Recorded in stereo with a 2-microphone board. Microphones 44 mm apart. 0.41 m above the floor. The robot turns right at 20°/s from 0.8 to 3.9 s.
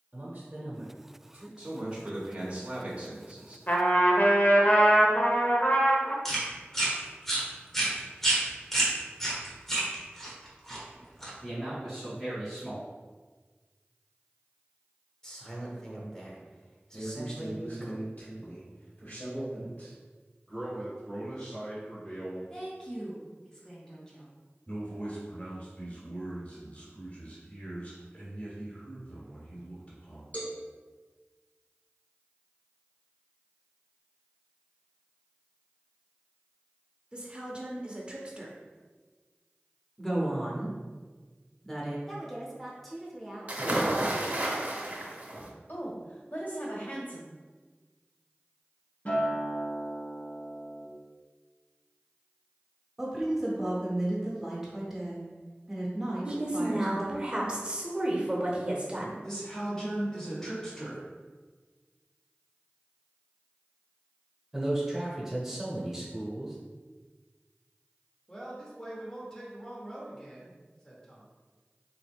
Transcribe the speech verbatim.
So much for the Pan-Slavic synthesis. The amount was so very small. Silent thing up there is There essentially became listening intently for several minutes. Girl had thrown aside her veil. Thank you, exclaimed Ocho. No voice pronounced these words in Scrooge's ears, and yet he heard them when he looked upon them. This Haljan is a trickster. Go on. That is... That would give us about two to three hours. Oh, let us have a hansom. Openings above emitted the light by day, and at night... He is now perhaps sorry for what he has done. This Haljan is a trickster. And those Traffords had so many schools. Well, this way we won't take the wrong road again, said Tom.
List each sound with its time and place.
0.1 s a man speaking: 35° right (ahead or behind), 0.9 m
1.6 s a man speaking: 145° right, 1.3 m; by 3.6 s 105° right, 1.3 m
3.7 s a trumpet: 45° left (ahead or behind), 0.6 m
6.2 s chewing: 10° left (ahead or behind), 1.2 m
11.4 s a man speaking: 15° left (ahead or behind), 1.7 m
15.2 s a man speaking: 15° left (ahead or behind), 1.0 m
16.9 s a man speaking: 45° left (ahead or behind), 1.3 m
20.5 s a man speaking: 20° left (ahead or behind), 1.7 m
22.5 s a woman speaking: 20° left (ahead or behind), 1.7 m
24.7 s a man speaking: 35° left (ahead or behind), 1.6 m
30.3 s a cowbell: 35° left (ahead or behind), 0.9 m
37.1 s a woman speaking: 25° right (ahead or behind), 0.8 m
40.0 s a woman speaking: 5° left (ahead or behind), 0.8 m
42.1 s a woman speaking: 5° left (ahead or behind), 0.8 m
43.5 s a splash: 40° right (ahead or behind), 0.6 m
45.7 s a woman speaking: 45° left (ahead or behind), 1.8 m
49.0 s a guitar: 35° left (ahead or behind), 1.4 m
53.0 s a woman speaking: 10° right (ahead or behind), 1.0 m
56.2 s a woman speaking: 25° right (ahead or behind), 0.9 m
59.2 s a woman speaking: 20° left (ahead or behind), 1.9 m
64.5 s a man speaking: 10° right (ahead or behind), 0.9 m
68.3 s a man speaking: 15° left (ahead or behind), 1.0 m